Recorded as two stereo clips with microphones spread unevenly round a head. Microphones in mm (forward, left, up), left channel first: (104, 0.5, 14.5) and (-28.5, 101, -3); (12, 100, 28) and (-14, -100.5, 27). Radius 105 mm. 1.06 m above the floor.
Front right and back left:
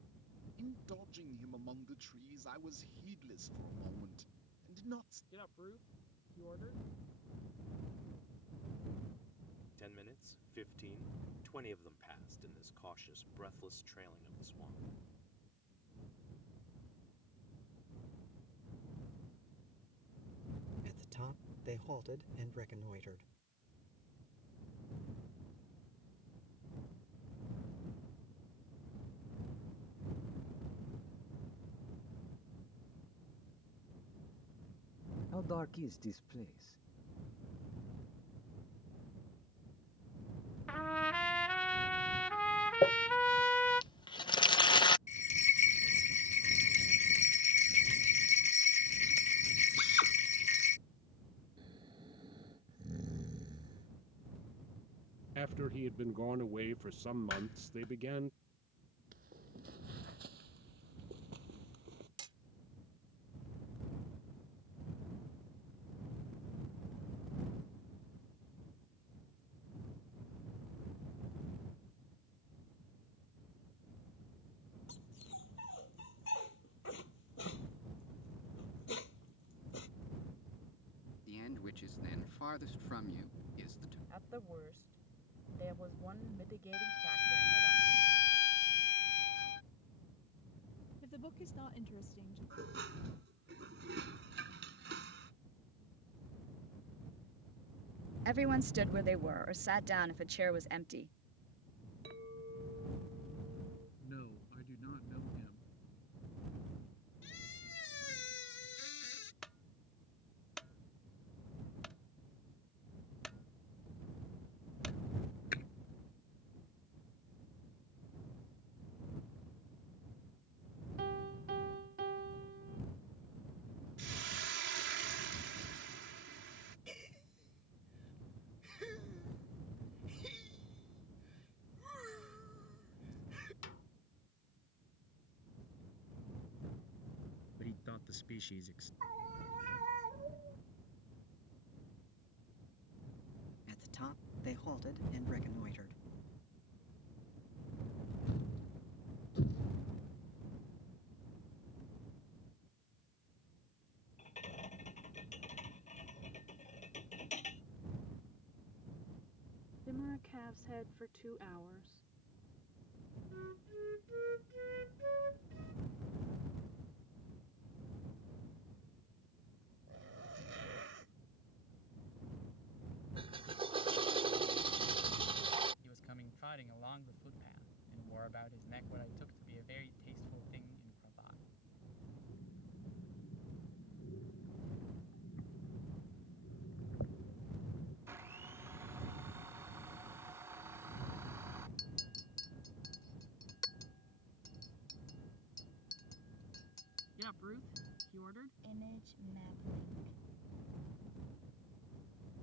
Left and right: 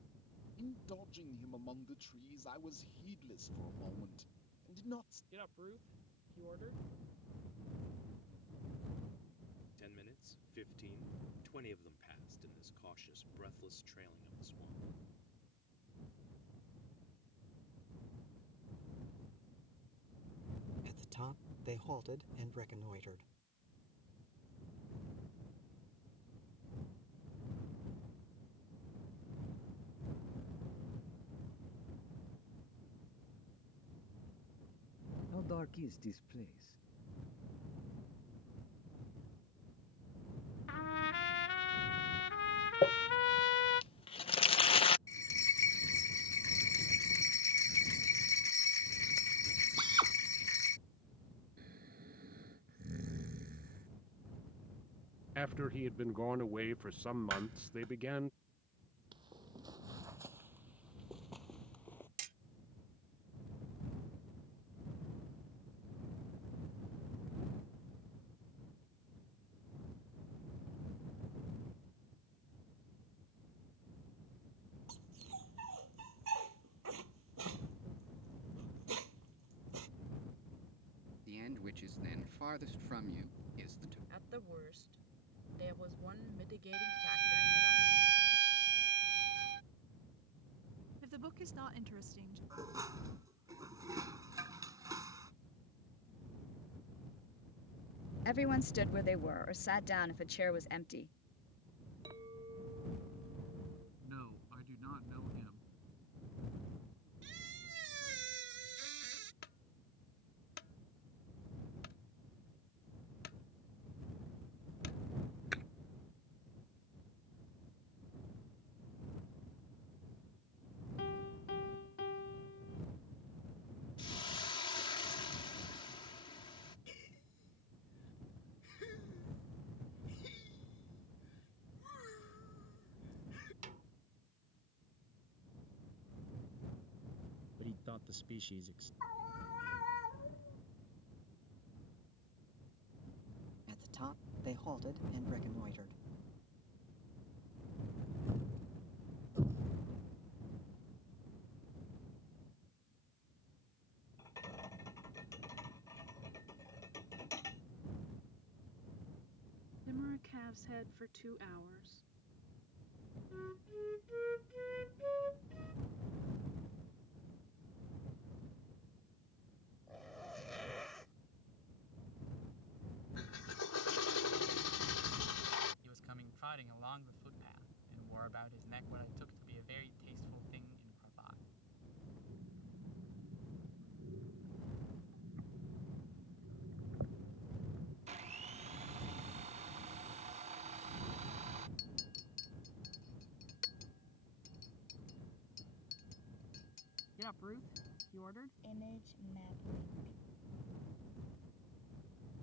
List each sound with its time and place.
0.6 s a man speaking: 150° left
5.3 s a woman speaking: 90° right
9.8 s a man speaking: 40° left
20.8 s a man speaking: 160° right
35.3 s a man speaking: 30° left
40.7 s a trumpet: 45° left
42.8 s crumpling: 25° left
45.1 s a bell: 10° left
49.8 s a drill: 25° right
51.6 s snoring: 145° right
55.4 s a man speaking: straight behind
57.3 s a door slam: 70° right
59.1 s footsteps: 165° right; by 62.1 s 160° left
62.2 s hammering: 145° right
74.9 s a dog barking: 70° right
81.3 s a man speaking: 55° right
84.1 s a woman speaking: 135° right
86.7 s a violin: 55° right
91.0 s a woman speaking: 100° right
92.5 s dishes clattering: 170° right
98.2 s a woman speaking: 125° left
102.0 s a clink: 170° right
104.0 s a man speaking: 90° right
107.2 s a squeak: 65° right
109.4 s a clunk: 45° left
115.5 s a splash: 10° right
121.0 s a piano: 120° left
124.0 s a hiss: 150° left
126.9 s a gasp: 55° left
133.6 s a snare drum: 40° right
137.6 s a man speaking: 30° right
139.0 s a scream: 105° left
143.7 s a man speaking: 30° right
148.3 s a thud: 20° right
154.2 s a rattle: 5° left
159.9 s a woman speaking: 130° right
163.3 s a flute: 175° left
169.9 s a zipper: 170° left
173.2 s a drill: 85° left
175.8 s a man speaking: 85° right
182.3 s breathing: 70° right
188.1 s a blender: 145° right
191.8 s a clink: 30° left
197.2 s a woman speaking: 160° left
198.6 s a woman speaking: 140° left